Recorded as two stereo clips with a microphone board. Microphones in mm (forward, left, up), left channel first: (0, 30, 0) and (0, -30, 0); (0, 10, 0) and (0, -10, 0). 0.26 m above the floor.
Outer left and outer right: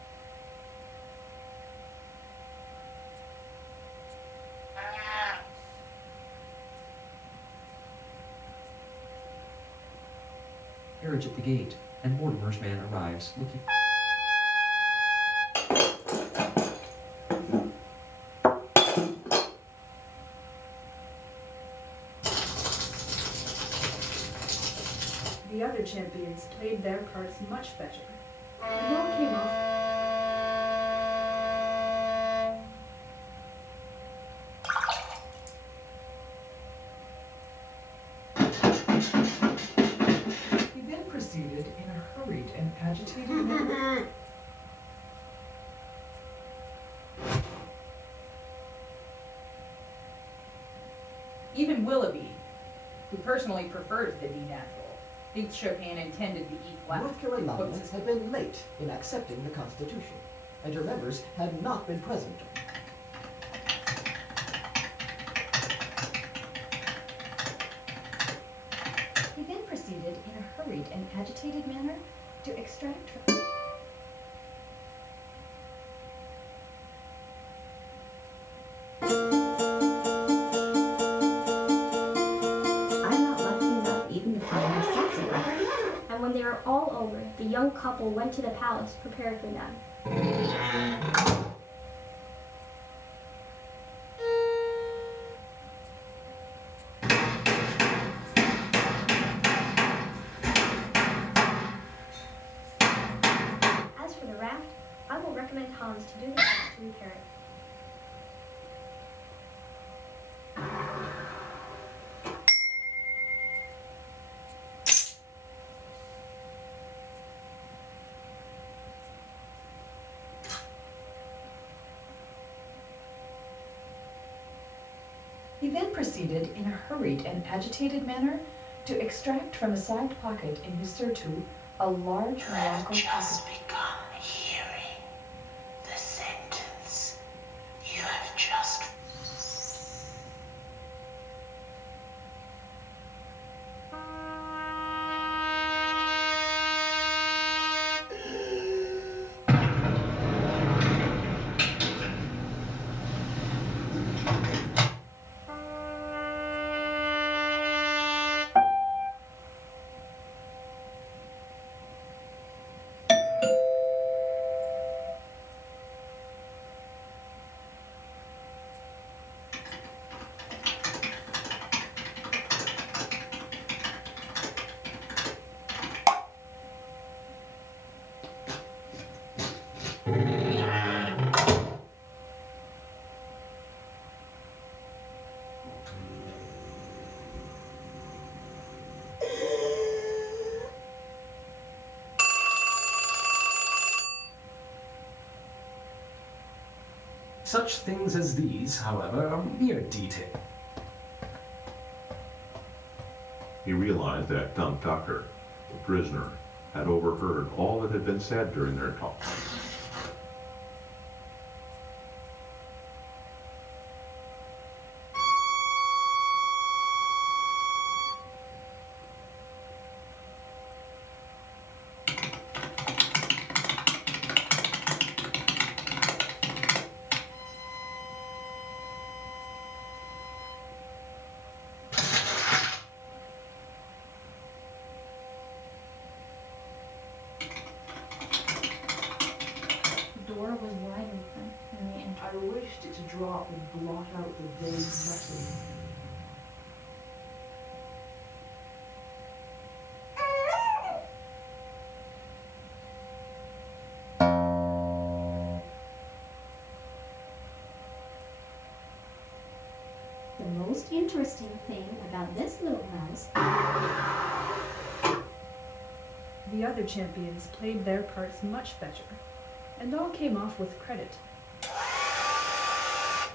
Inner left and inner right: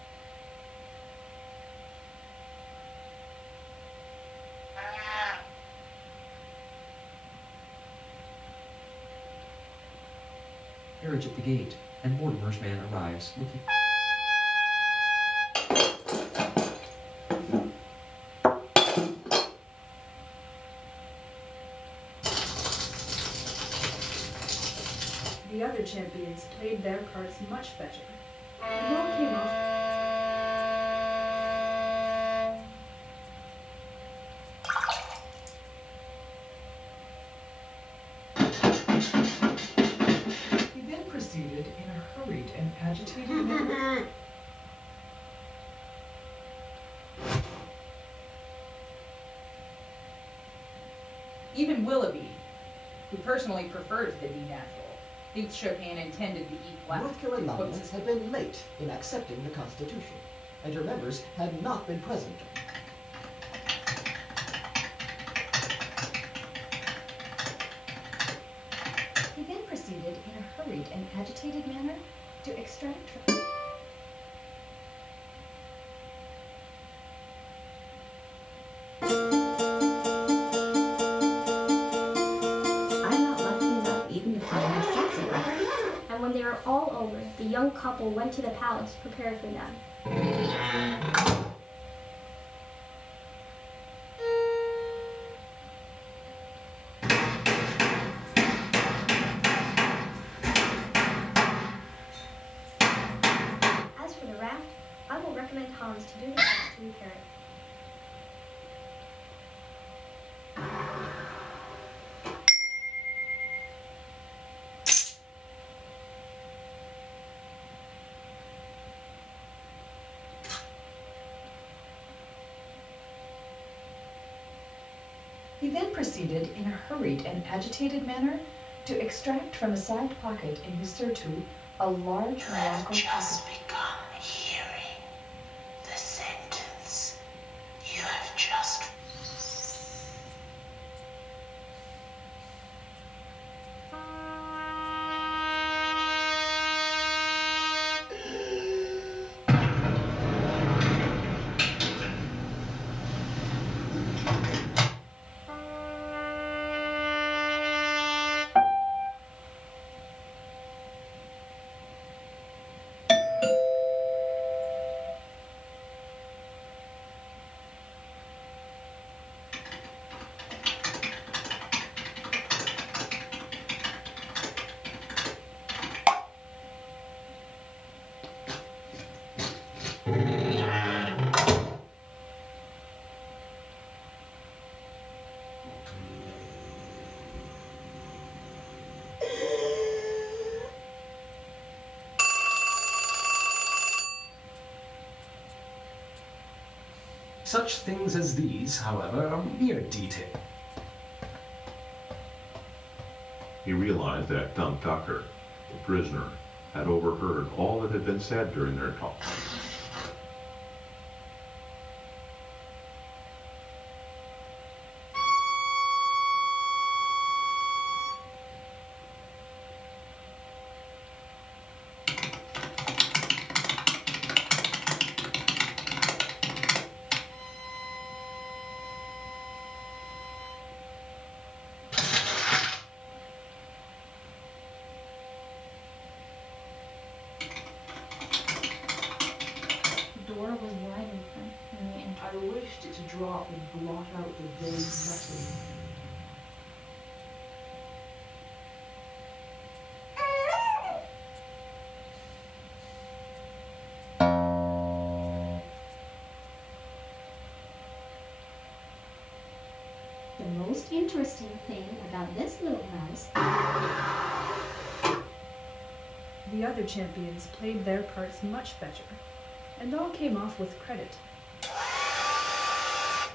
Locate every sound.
4.8 s a cat meowing: 20° right (ahead or behind), 0.7 m
11.0 s a man speaking: 5° left (ahead or behind), 1.4 m
13.7 s a trumpet: 30° right (ahead or behind), 1.2 m
15.6 s breaking glass: 45° left (ahead or behind), 0.8 m
18.4 s a thud: 40° left (ahead or behind), 1.3 m
22.2 s crumpling: 35° left (ahead or behind), 1.6 m
25.4 s a woman speaking: 15° left (ahead or behind), 1.0 m
28.6 s a violin: 75° left (ahead or behind), 0.9 m
34.6 s a splash: 15° right (ahead or behind), 0.6 m
38.4 s dishes clattering: 45° left (ahead or behind), 1.1 m
40.7 s a woman speaking: 30° left (ahead or behind), 2.5 m
43.0 s laughter: 50° left (ahead or behind), 2 m
47.2 s a whoosh: 40° left (ahead or behind), 2.0 m
51.5 s a woman speaking: 30° left (ahead or behind), 1.1 m
56.9 s a man speaking: 35° left (ahead or behind), 1.6 m
62.5 s writing: 10° right (ahead or behind), 1.9 m
69.4 s a woman speaking: 20° right (ahead or behind), 1.3 m
73.3 s a guitar: 45° left (ahead or behind), 0.9 m
79.0 s a guitar: 35° left (ahead or behind), 2.5 m
83.0 s a woman speaking: 40° left (ahead or behind), 3 m
84.4 s a zipper: 35° right (ahead or behind), 0.8 m
86.1 s a woman speaking: 30° left (ahead or behind), 2.5 m
90.0 s a door slam: 60° right (ahead or behind), 1.2 m
94.2 s a violin: 5° right (ahead or behind), 0.6 m
97.0 s hammering: 5° left (ahead or behind), 1.0 m
103.9 s a woman speaking: 20° right (ahead or behind), 1.3 m
106.4 s a bird: 15° left (ahead or behind), 0.8 m
110.6 s a sliding door: 40° left (ahead or behind), 1.9 m
112.5 s a chime: 45° right (ahead or behind), 0.6 m
114.9 s a rattle: 20° left (ahead or behind), 1.1 m
120.4 s a camera shutter: 75° left (ahead or behind), 3 m
125.6 s a woman speaking: 20° right (ahead or behind), 1.4 m
132.4 s whispering: 25° right (ahead or behind), 1.0 m
139.0 s a squeak: 55° left (ahead or behind), 0.8 m
143.9 s a trumpet: 20° left (ahead or behind), 0.9 m
148.1 s breathing: 45° right (ahead or behind), 0.6 m
149.5 s a sliding door: 25° right (ahead or behind), 1.3 m
155.5 s a trumpet: 30° right (ahead or behind), 0.6 m
158.6 s a piano: 70° right (ahead or behind), 1.2 m
163.1 s a doorbell: 5° left (ahead or behind), 1.3 m
169.5 s writing: 60° left (ahead or behind), 3 m
176.1 s dripping: 75° right (ahead or behind), 0.5 m
178.2 s scissors: 75° left (ahead or behind), 2.5 m
180.1 s a door slam: 35° right (ahead or behind), 1.3 m
185.6 s a microwave: 65° left (ahead or behind), 3 m
189.2 s breathing: 65° left (ahead or behind), 2.5 m
192.2 s a phone ringing: 15° right (ahead or behind), 0.6 m
197.4 s a man speaking: 50° left (ahead or behind), 2.5 m
200.3 s footsteps: 30° right (ahead or behind), 0.7 m; by 204.7 s 60° left (ahead or behind), 3 m
203.7 s a man speaking: 50° left (ahead or behind), 2.5 m
209.2 s tearing paper: 55° right (ahead or behind), 1.3 m
215.1 s a violin: 55° left (ahead or behind), 1.3 m
222.1 s writing: 35° left (ahead or behind), 0.7 m
227.3 s a violin: 40° left (ahead or behind), 3 m
231.9 s crumpling: 40° left (ahead or behind), 3 m
237.4 s writing: 25° left (ahead or behind), 2 m
240.2 s a woman speaking: 35° right (ahead or behind), 1.3 m
242.2 s a woman speaking: 35° left (ahead or behind), 2.5 m
244.6 s a squeak: 35° left (ahead or behind), 2 m
250.2 s a baby crying: 50° left (ahead or behind), 2 m
254.2 s a guitar: 70° right (ahead or behind), 1.6 m
260.4 s a woman speaking: 45° left (ahead or behind), 3 m
263.4 s a sliding door: 25° left (ahead or behind), 2.5 m
266.5 s a woman speaking: 20° left (ahead or behind), 1.0 m
271.6 s a hair dryer: 10° left (ahead or behind), 2.0 m